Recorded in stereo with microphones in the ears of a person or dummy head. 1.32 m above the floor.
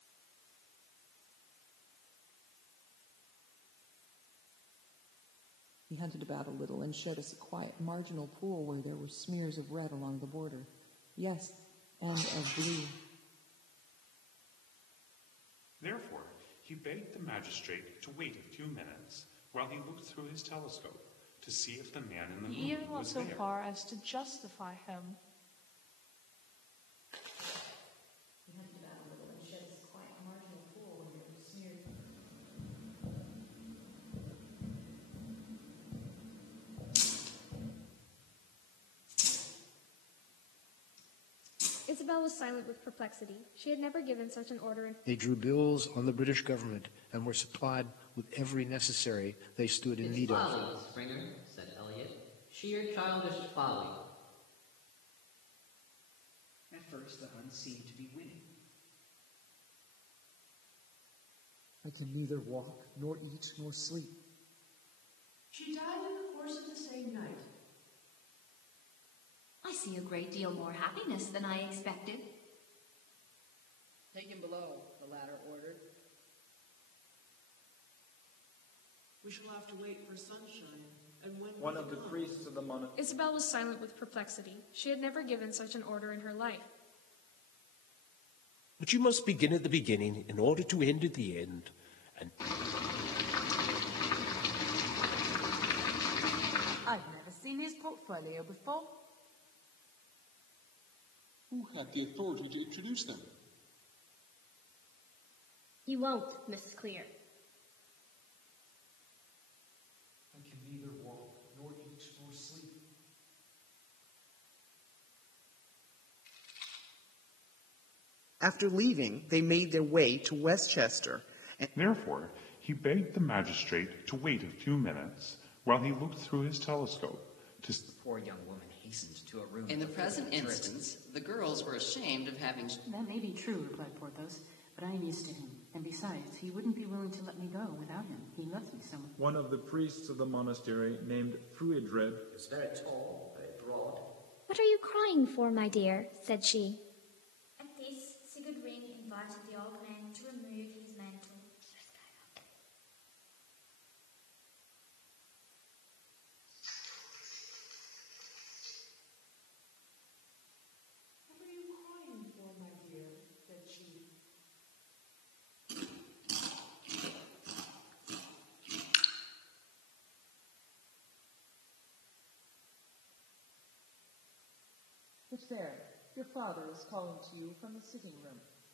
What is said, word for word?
He hunted about a little and showed us a quiet marginal pool where there were smears of red along the border. Yes, and of blue. Therefore, he begged the magistrate to wait a few minutes while he looked through his telescope to see if the man in the moon was there. He even went so far as to justify him. He hunted about a little and showed us a quiet marginal pool where there were smears of Isabel was silent with perplexity. She had never given such an order. In they drew bills on the British government and were supplied with every necessary they stood in it's need folly, of. It's Springer, said Eliot. Sheer childish folly. At first, the Huns seemed to be winning. I can neither walk, nor eat, nor sleep. She died in the course of the same night. I see a great deal more happiness than I expected. Take him below, the latter ordered. We shall have to wait for sunshine. And when One of the come? priests of the monarch. Isabel was silent with perplexity. She had never given such an order in her life. But you must begin at the beginning in order to end at the end. And I've never seen his portfolio before. Who had the authority to introduce them? You won't, Miss Clear. I can neither walk, nor eat, nor sleep. After leaving, they made their way to Westchester. And therefore, he begged the magistrate to wait a few minutes while he looked through his telescope to... The poor young woman hastened to a room... In the present instance, the girls were ashamed of having... That may be true, replied Porthos, but I am used to him. And besides, he wouldn't be willing to let me go without him. He loves me so much. One of the priests of the monastery, named Fruidred, was very tall, very broad. What are you crying for, my dear? Said she. At this, Sigurd Ring invited the old man to remove his mantle. What are you crying for, my dear? Said she. It's there. Your father is calling to you from the sitting room.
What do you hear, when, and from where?
5.9 s a woman speaking: 15° right (ahead or behind), 0.6 m
12.1 s a rattle: 15° right (ahead or behind), 6.5 m
15.8 s a man speaking: 45° left (ahead or behind), 3 m
22.5 s a woman speaking: centre (ahead or behind), 1.4 m
27.1 s a crack: 5° right (ahead or behind), 6.5 m
28.5 s a woman speaking: 50° left (ahead or behind), 5 m
31.9 s tapping: 40° left (ahead or behind), 9.5 m
37.0 s crumpling: 50° left (ahead or behind), 8 m
41.9 s a woman speaking: 70° left (ahead or behind), 0.9 m
45.1 s a man speaking: 50° left (ahead or behind), 0.6 m
50.0 s a man speaking: 65° left (ahead or behind), 3.5 m
56.7 s a man speaking: 35° left (ahead or behind), 3.5 m
61.8 s a man speaking: 25° right (ahead or behind), 1.2 m
65.5 s a woman speaking: 85° left, 9 m
69.6 s a woman speaking: 60° left (ahead or behind), 2.5 m
74.1 s a woman speaking: 40° right (ahead or behind), 2 m
79.2 s a woman speaking: 85° right, 4.5 m
81.6 s a man speaking: 15° left (ahead or behind), 3 m
83.0 s a woman speaking: 80° left, 1.9 m
88.8 s a man speaking: 40° left (ahead or behind), 0.7 m
92.4 s boiling: 15° left (ahead or behind), 3.5 m
96.9 s a woman speaking: 10° right (ahead or behind), 1.3 m
101.5 s a man speaking: 35° right (ahead or behind), 2 m
105.9 s a woman speaking: 15° right (ahead or behind), 1.8 m
110.3 s a man speaking: 5° left (ahead or behind), 8 m
116.3 s a rattle: 55° left (ahead or behind), 3 m
118.4 s a woman speaking: 15° right (ahead or behind), 0.6 m
121.8 s a man speaking: 5° left (ahead or behind), 1.2 m
127.9 s a man speaking: 65° left (ahead or behind), 2.5 m
129.7 s a woman speaking: 60° left (ahead or behind), 3 m
132.9 s a woman speaking: 10° right (ahead or behind), 2.5 m
139.2 s a man speaking: 85° right, 0.9 m
142.3 s a man speaking: 65° right (ahead or behind), 4.5 m
144.5 s a woman speaking: 55° left (ahead or behind), 0.8 m
147.6 s a woman speaking: 60° left (ahead or behind), 5.5 m
151.6 s whispering: 65° left (ahead or behind), 5 m
156.5 s scissors: 35° left (ahead or behind), 6 m
161.3 s a woman speaking: 55° left (ahead or behind), 4.5 m
165.7 s chewing: 65° right (ahead or behind), 3.5 m
168.9 s dripping: 35° left (ahead or behind), 2.5 m
175.3 s a woman speaking: 25° right (ahead or behind), 1.9 m